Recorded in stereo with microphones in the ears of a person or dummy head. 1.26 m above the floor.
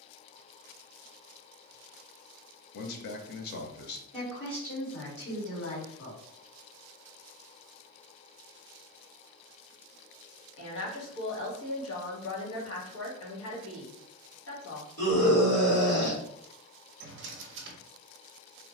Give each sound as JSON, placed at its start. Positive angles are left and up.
{"t": 2.7, "sound": "a man speaking", "side_deg": 50, "distance_m": 0.6}
{"t": 4.1, "sound": "a woman speaking", "side_deg": 40, "distance_m": 1.9}
{"t": 10.6, "sound": "a woman speaking", "side_deg": 70, "distance_m": 1.7}
{"t": 15.0, "sound": "a scream", "side_deg": 55, "distance_m": 1.6}
{"t": 17.0, "sound": "a drawer", "side_deg": -60, "distance_m": 0.6}